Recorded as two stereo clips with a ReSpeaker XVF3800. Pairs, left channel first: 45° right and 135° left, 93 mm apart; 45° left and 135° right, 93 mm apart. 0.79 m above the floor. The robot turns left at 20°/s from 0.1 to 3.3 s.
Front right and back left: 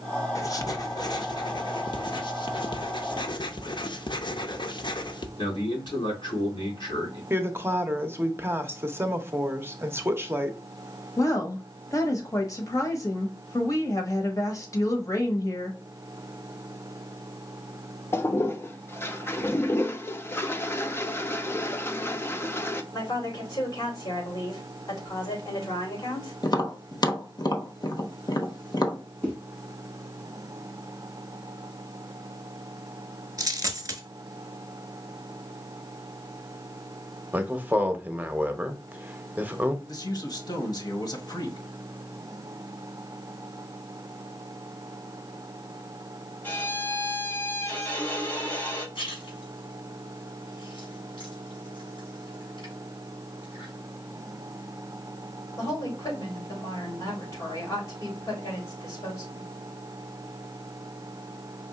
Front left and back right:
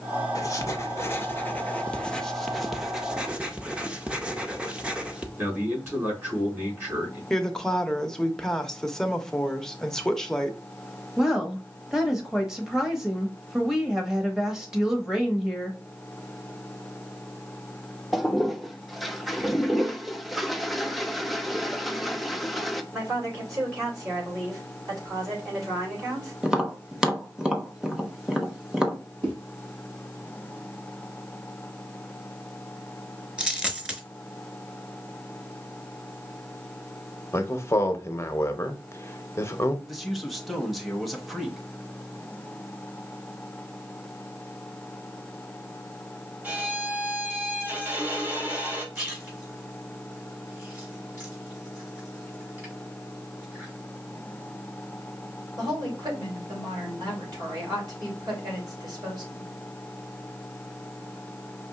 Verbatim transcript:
Now the intellectual nature... Hear the clatter as we pass the semaphores and switch light. Well, that is quite surprising, for we have had a vast deal of rain here. My father kept two accounts here, I believe. A deposit and a drawing account. Michael followed him, however. If only this use of stones here was a freak. The whole equipment of the modern laboratory ought to be put at its disposal.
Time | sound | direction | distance
0.3 | writing | straight ahead | 0.6 m
5.4 | a man speaking | 75° right | 3.5 m
7.3 | a woman speaking | 120° left | 0.7 m
11.2 | a woman speaking | 55° right | 1.1 m
18.1 | a toilet flushing | 45° right | 0.5 m
22.9 | a woman speaking | 90° right | 3 m
26.4 | tapping | 55° right | 0.9 m
29.2 | a zipper | 110° right | 3 m
33.4 | a dropped coin | 150° left | 0.9 m
37.3 | a man speaking | 75° left | 0.8 m
39.9 | a man speaking | 45° right | 1.0 m
46.4 | a violin | 80° right | 1.1 m
49.0 | a splash | 75° right | 2.5 m
55.6 | a woman speaking | 95° right | 3.5 m